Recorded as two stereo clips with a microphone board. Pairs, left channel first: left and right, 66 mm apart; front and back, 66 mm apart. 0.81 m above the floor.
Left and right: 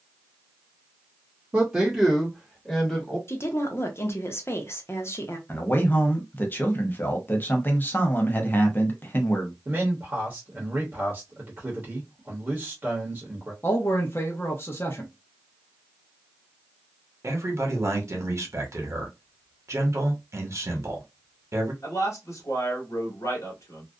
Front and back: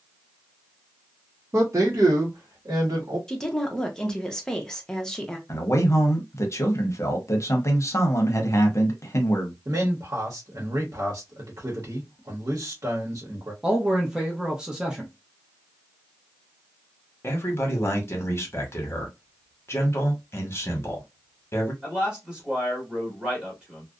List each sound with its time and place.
1.5 s a man speaking: 155° right, 0.6 m; by 3.2 s 160° left, 1.2 m
3.3 s a woman speaking: 75° left, 0.7 m
5.5 s a man speaking: 35° left, 0.8 m
9.7 s a man speaking: 145° right, 0.8 m
13.6 s a man speaking: 110° left, 0.6 m
17.2 s a man speaking: 50° right, 1.0 m
21.8 s a man speaking: 105° left, 1.2 m